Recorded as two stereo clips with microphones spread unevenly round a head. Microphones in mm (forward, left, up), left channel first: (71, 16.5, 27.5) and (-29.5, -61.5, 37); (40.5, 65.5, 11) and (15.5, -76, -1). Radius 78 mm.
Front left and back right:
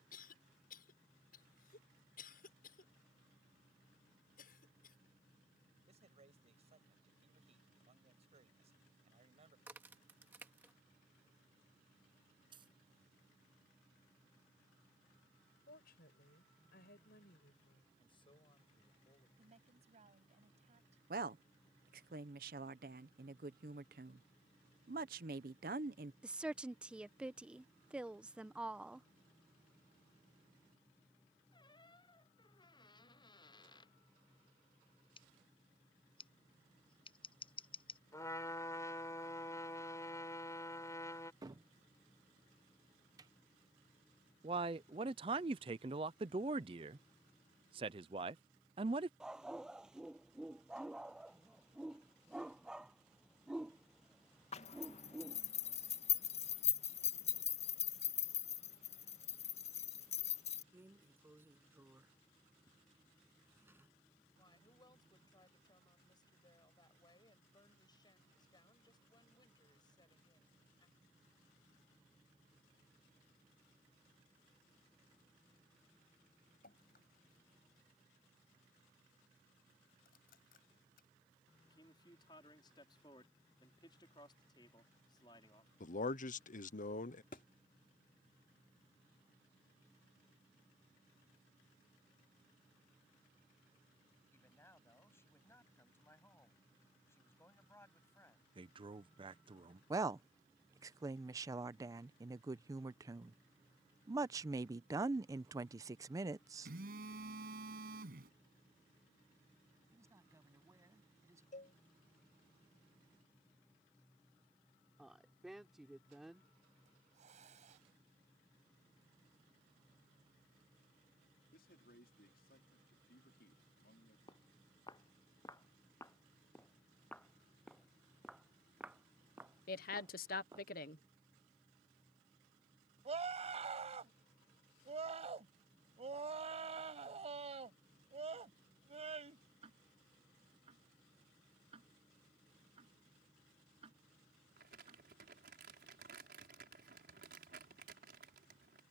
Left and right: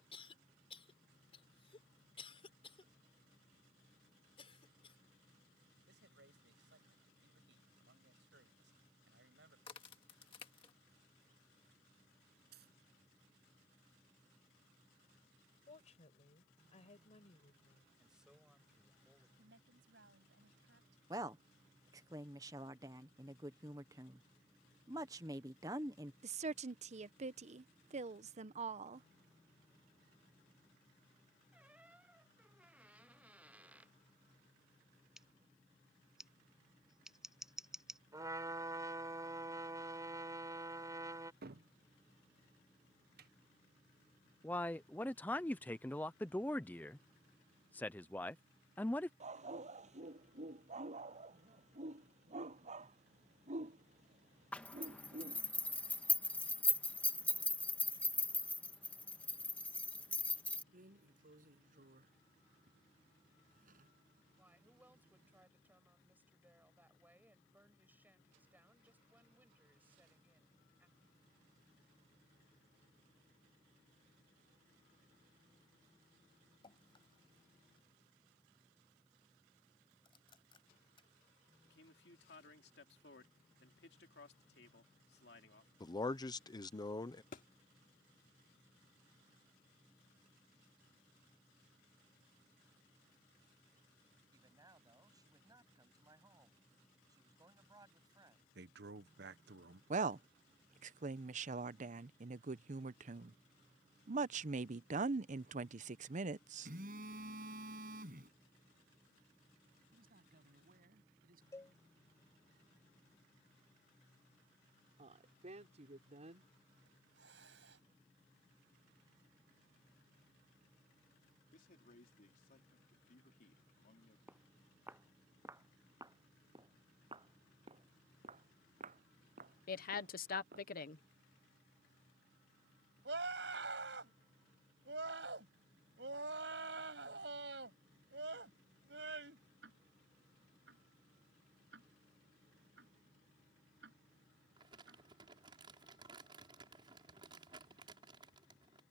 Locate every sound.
0.1 s a cough: 30° left
5.9 s a man speaking: 105° right
9.7 s a crack: 140° left
12.5 s a dropped coin: 90° right
15.7 s a woman speaking: 40° left
18.0 s a man speaking: 15° right
19.4 s a woman speaking: 105° right
21.1 s a woman speaking: 170° right
26.2 s a woman speaking: 65° right
31.5 s a squeak: 20° right
35.2 s scissors: 10° right
38.1 s a trumpet: 30° right
41.4 s a cupboard door: 80° right
44.4 s a man speaking: 160° left
49.2 s a dog barking: 60° right
54.5 s a zipper: 5° left
60.7 s a drawer: 70° right
64.4 s a woman speaking: 20° right
76.6 s dripping: 30° left
81.6 s a man speaking: 105° left
85.8 s a man speaking: 15° left
87.3 s a thud: 75° left
94.3 s a man speaking: 35° right
98.5 s a man speaking: 90° right
99.9 s a woman speaking: 90° right
106.7 s a phone buzzing: 140° right
109.9 s a man speaking: 75° right
111.5 s a cowbell: 10° left
115.0 s a woman speaking: 55° right
116.8 s a hiss: 110° right
121.5 s a man speaking: 50° left
124.3 s footsteps: 20° right; by 130.7 s 85° right
129.7 s a woman speaking: 55° left
133.1 s a scream: 100° right
139.6 s ticking: 100° right
144.6 s crumpling: 165° right